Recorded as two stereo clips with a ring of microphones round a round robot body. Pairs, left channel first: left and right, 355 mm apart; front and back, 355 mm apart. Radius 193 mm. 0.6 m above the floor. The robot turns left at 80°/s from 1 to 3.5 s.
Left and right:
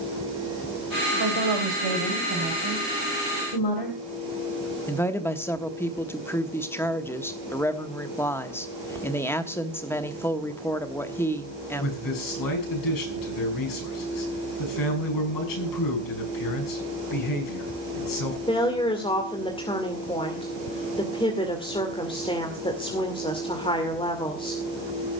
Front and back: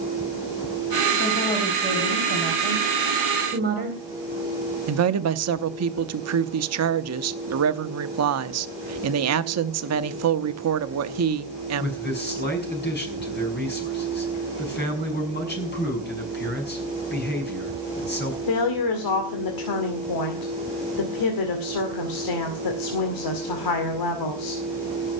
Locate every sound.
1.1 s a woman speaking: 55° right, 3 m; by 4.0 s 115° left, 3 m
4.9 s a woman speaking: 170° left, 0.9 m
11.8 s a man speaking: 60° left, 6.5 m
18.5 s a woman speaking: 15° left, 2 m